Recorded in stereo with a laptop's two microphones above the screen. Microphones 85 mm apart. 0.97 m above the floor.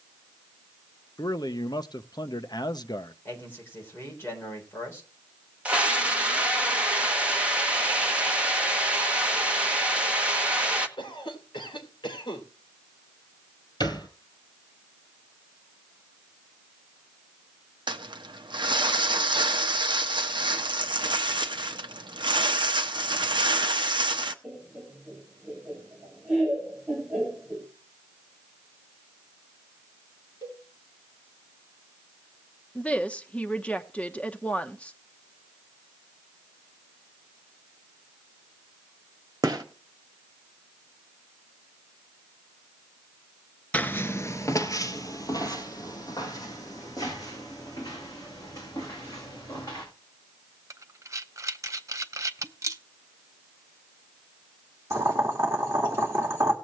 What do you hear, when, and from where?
1.2 s a man speaking: 55° left (ahead or behind), 0.6 m
3.2 s a man speaking: 30° left (ahead or behind), 3.5 m
5.7 s a scream: 15° right (ahead or behind), 1.5 m
11.0 s a cough: 70° left (ahead or behind), 3 m
13.8 s a thud: 60° left (ahead or behind), 1.7 m
17.9 s crumpling: 65° right (ahead or behind), 0.9 m
24.4 s laughter: 5° right (ahead or behind), 2.5 m
30.4 s a cowbell: 60° left (ahead or behind), 4.5 m
32.8 s a woman speaking: 15° left (ahead or behind), 0.9 m
39.4 s a gunshot: 50° right (ahead or behind), 1.3 m
43.7 s footsteps: 15° left (ahead or behind), 0.9 m; by 49.8 s 45° left (ahead or behind), 6.5 m
50.7 s breathing: 35° right (ahead or behind), 0.6 m
54.9 s boiling: 35° right (ahead or behind), 1.8 m